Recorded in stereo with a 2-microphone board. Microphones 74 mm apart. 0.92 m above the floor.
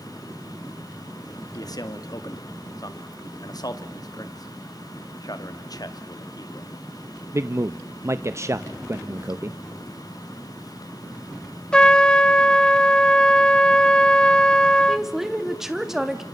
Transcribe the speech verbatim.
The assailant opened his arm and assaulted his prince. Shot her in the chest with a eagle. Big move. Might get shot, Quentin Mukoki. He's leaving the church on a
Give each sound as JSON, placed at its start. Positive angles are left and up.
{"t": 1.6, "sound": "a man speaking", "side_deg": 60, "distance_m": 2.0}
{"t": 7.3, "sound": "a man speaking", "side_deg": -40, "distance_m": 0.7}
{"t": 11.7, "sound": "a trumpet", "side_deg": 10, "distance_m": 0.7}
{"t": 14.9, "sound": "a woman speaking", "side_deg": -5, "distance_m": 2.0}